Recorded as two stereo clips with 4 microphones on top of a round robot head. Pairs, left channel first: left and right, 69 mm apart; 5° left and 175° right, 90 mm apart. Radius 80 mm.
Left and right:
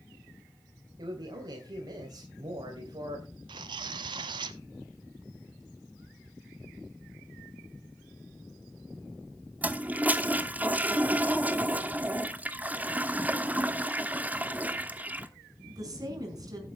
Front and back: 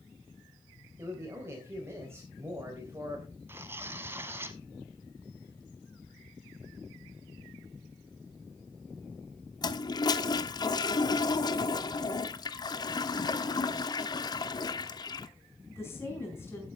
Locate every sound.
1.0 s a man speaking: 115° right, 3 m
3.5 s tearing paper: 105° right, 0.6 m
9.6 s a toilet flushing: 25° right, 1.3 m
15.7 s a woman speaking: 65° right, 5 m